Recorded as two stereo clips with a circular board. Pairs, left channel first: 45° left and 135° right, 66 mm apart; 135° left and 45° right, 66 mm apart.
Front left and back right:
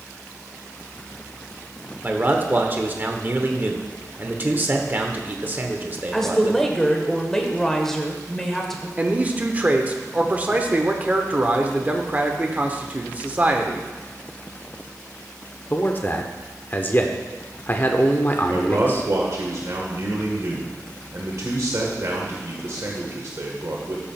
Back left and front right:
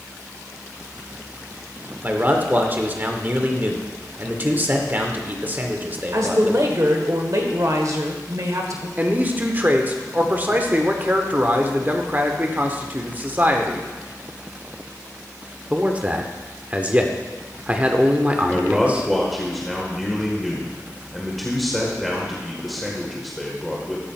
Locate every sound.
2.0 s a man speaking: 90° right, 1.1 m
6.1 s a woman speaking: 35° right, 1.4 m
9.0 s a man speaking: 85° right, 1.0 m
15.7 s a man speaking: 10° left, 0.8 m
18.5 s a man speaking: 135° right, 1.5 m